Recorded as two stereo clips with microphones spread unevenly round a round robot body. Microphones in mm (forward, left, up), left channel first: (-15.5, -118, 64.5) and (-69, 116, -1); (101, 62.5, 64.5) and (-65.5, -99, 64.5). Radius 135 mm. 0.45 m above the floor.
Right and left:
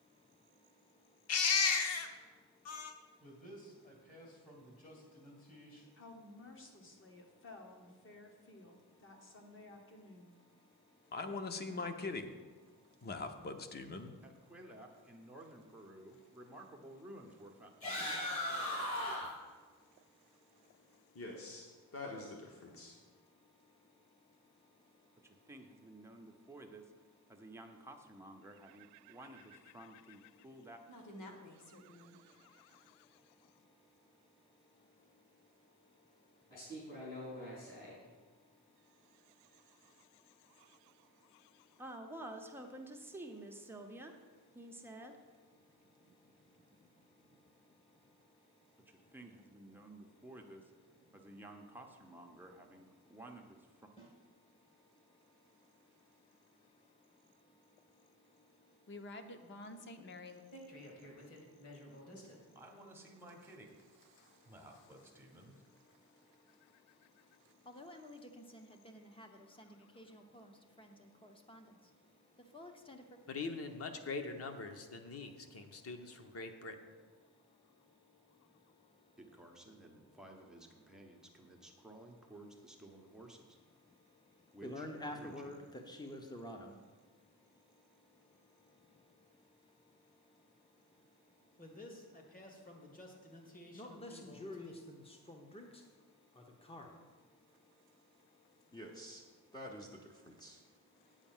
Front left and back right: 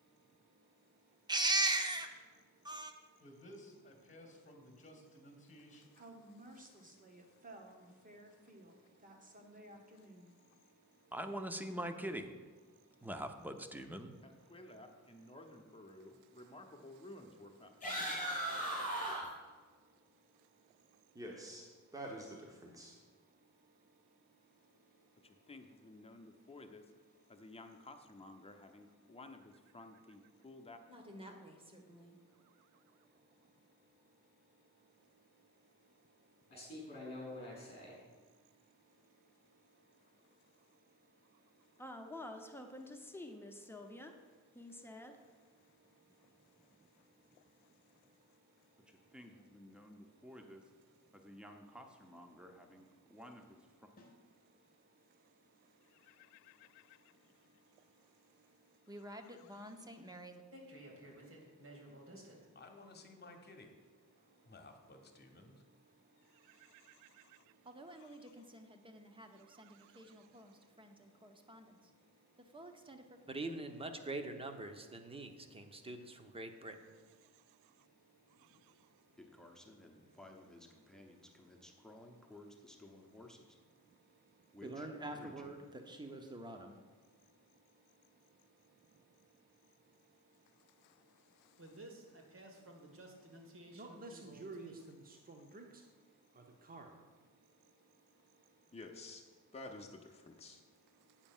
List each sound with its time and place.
1.3 s a baby crying: 70° right, 0.8 m
3.2 s a man speaking: 15° right, 2.5 m
6.0 s a woman speaking: 105° right, 1.6 m
11.1 s a man speaking: 65° right, 0.7 m
14.2 s a man speaking: 70° left, 1.0 m
17.8 s a shout: 10° right, 4 m
21.1 s a man speaking: 65° right, 1.2 m
25.2 s a man speaking: 75° left, 0.8 m
30.9 s a woman speaking: 70° right, 1.7 m
36.5 s a man speaking: 20° right, 5 m
41.8 s a woman speaking: 110° left, 0.8 m
48.8 s a man speaking: 140° left, 0.8 m
54.0 s a snare drum: 10° right, 2.0 m
58.9 s a woman speaking: 80° right, 0.8 m
60.5 s a man speaking: 110° right, 3 m
62.5 s a man speaking: 45° left, 1.2 m
67.7 s a woman speaking: 150° right, 0.9 m
73.3 s a man speaking: 80° right, 0.9 m
79.2 s a man speaking: 130° left, 1.1 m
84.6 s a man speaking: 165° right, 0.8 m
91.6 s a man speaking: 140° right, 1.8 m
93.7 s a man speaking: 150° right, 0.9 m
98.7 s a man speaking: 10° left, 0.9 m